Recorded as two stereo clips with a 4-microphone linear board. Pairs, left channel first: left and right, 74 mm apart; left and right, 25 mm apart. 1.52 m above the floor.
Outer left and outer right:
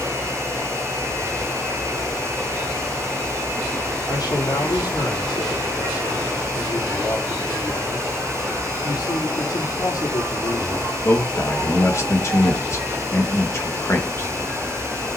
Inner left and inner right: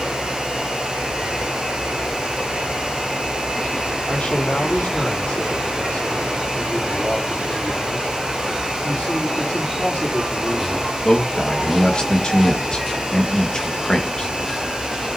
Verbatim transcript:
I shall now return, said you see, it's impossible to lose it. Both died in less than two minutes, and each with cramps.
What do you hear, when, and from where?
4.1 s a man speaking: 85° left, 3.5 m
11.0 s a man speaking: 40° left (ahead or behind), 1.6 m